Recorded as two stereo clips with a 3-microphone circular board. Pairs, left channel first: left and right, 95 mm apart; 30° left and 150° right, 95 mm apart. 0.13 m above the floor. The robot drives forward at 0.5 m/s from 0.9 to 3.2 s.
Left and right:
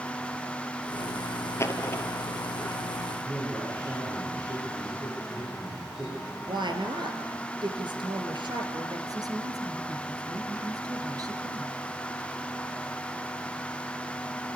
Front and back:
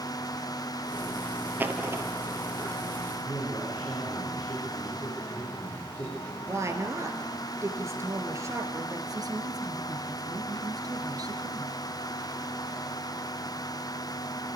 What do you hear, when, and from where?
1.6 s a dropped coin: 145° left, 1.2 m; by 3.0 s 160° left, 1.8 m
3.2 s a man speaking: 40° right, 9 m
6.5 s a woman speaking: 100° right, 2.5 m
9.1 s a woman speaking: 120° right, 1.8 m